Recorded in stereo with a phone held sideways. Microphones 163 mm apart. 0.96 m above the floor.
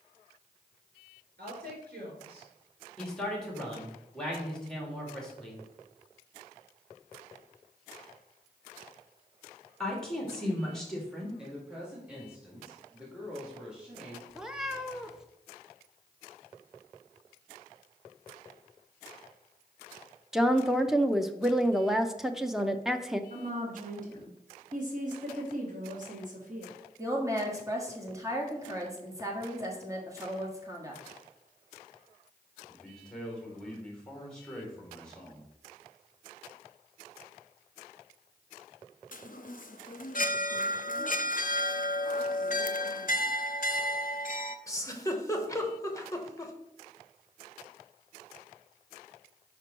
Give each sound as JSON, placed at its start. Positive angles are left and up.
{"t": 1.4, "sound": "a woman speaking", "side_deg": -80, "distance_m": 3.5}
{"t": 3.0, "sound": "a man speaking", "side_deg": 5, "distance_m": 2.5}
{"t": 9.8, "sound": "a woman speaking", "side_deg": 5, "distance_m": 2.5}
{"t": 11.4, "sound": "a woman speaking", "side_deg": -5, "distance_m": 2.0}
{"t": 14.3, "sound": "a cat meowing", "side_deg": -5, "distance_m": 0.7}
{"t": 20.3, "sound": "a woman speaking", "side_deg": 0, "distance_m": 0.5}
{"t": 23.3, "sound": "a woman speaking", "side_deg": -50, "distance_m": 2.0}
{"t": 27.0, "sound": "a woman speaking", "side_deg": -20, "distance_m": 1.5}
{"t": 32.7, "sound": "a man speaking", "side_deg": 5, "distance_m": 2.5}
{"t": 39.1, "sound": "a chime", "side_deg": 55, "distance_m": 0.5}
{"t": 44.7, "sound": "a giggle", "side_deg": 20, "distance_m": 0.9}